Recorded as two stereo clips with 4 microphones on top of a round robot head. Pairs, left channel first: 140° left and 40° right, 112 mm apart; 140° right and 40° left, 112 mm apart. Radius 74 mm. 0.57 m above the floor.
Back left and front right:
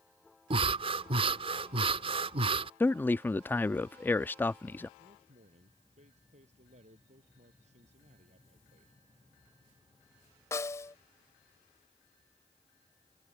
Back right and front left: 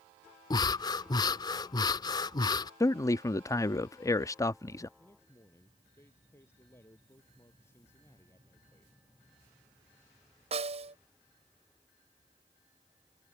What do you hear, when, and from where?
0.5 s breathing: 85° right
2.8 s a man speaking: 165° right
5.0 s a man speaking: 70° right
10.5 s a snare drum: 70° left